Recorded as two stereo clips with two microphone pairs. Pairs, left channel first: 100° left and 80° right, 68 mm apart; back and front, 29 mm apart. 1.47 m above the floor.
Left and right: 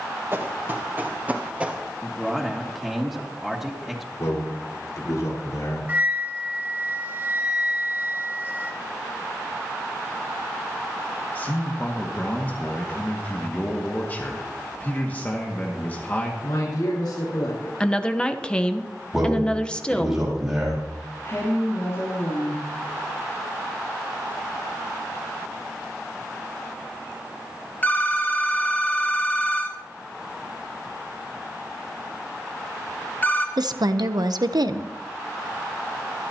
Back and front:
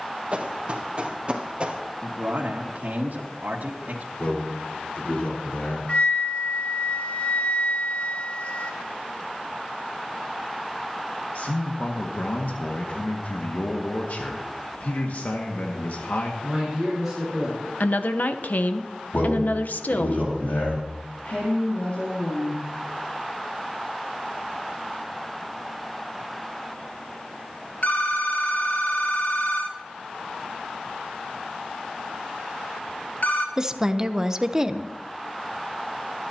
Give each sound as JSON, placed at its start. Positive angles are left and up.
{"t": 0.3, "sound": "running footsteps", "azimuth_deg": -35, "distance_m": 2.5}
{"t": 2.0, "sound": "a man speaking", "azimuth_deg": 5, "distance_m": 2.5}
{"t": 4.2, "sound": "a man speaking", "azimuth_deg": 135, "distance_m": 4.5}
{"t": 5.9, "sound": "a flute", "azimuth_deg": -145, "distance_m": 1.8}
{"t": 11.3, "sound": "a man speaking", "azimuth_deg": 165, "distance_m": 1.9}
{"t": 16.4, "sound": "a man speaking", "azimuth_deg": 80, "distance_m": 5.5}
{"t": 17.8, "sound": "a woman speaking", "azimuth_deg": 175, "distance_m": 0.9}
{"t": 19.1, "sound": "a man speaking", "azimuth_deg": -165, "distance_m": 8.5}
{"t": 21.2, "sound": "a woman speaking", "azimuth_deg": 140, "distance_m": 3.0}
{"t": 27.8, "sound": "a phone ringing", "azimuth_deg": 165, "distance_m": 1.4}
{"t": 33.6, "sound": "a woman speaking", "azimuth_deg": -70, "distance_m": 0.8}